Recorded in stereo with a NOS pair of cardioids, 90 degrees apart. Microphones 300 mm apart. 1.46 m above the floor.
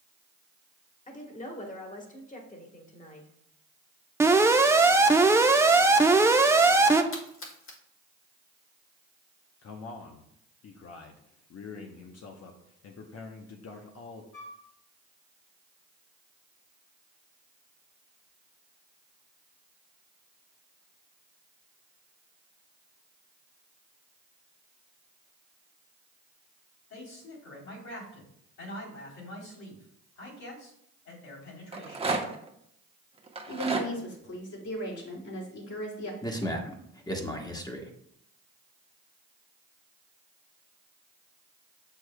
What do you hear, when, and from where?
1.1 s a woman speaking: 25° left, 1.6 m
4.2 s an alarm: 10° right, 0.6 m
7.1 s a splash: 45° left, 1.5 m
9.6 s a man speaking: 55° left, 0.8 m
14.3 s a flute: 55° left, 3.5 m
26.9 s a man speaking: 65° left, 3.5 m
31.7 s a rattle: 20° right, 1.0 m
33.5 s a woman speaking: 70° left, 4 m
36.2 s a man speaking: 15° left, 1.2 m